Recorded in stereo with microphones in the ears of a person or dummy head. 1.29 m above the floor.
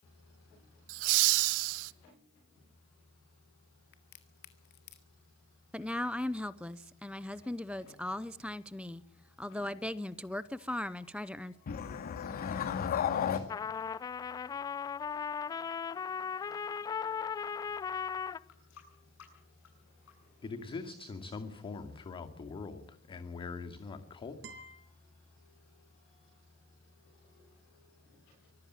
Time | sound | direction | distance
0.9 | laughter | 75° right (ahead or behind) | 1.1 m
3.9 | a crack | 55° left (ahead or behind) | 1.7 m
5.7 | a woman speaking | 5° right (ahead or behind) | 0.7 m
11.7 | a whoosh | 45° left (ahead or behind) | 2 m
13.5 | a trumpet | 20° left (ahead or behind) | 0.6 m
18.5 | a running tap | 80° left | 8 m
20.4 | a man speaking | 25° left (ahead or behind) | 2.5 m
24.4 | a guitar | 75° right (ahead or behind) | 5.5 m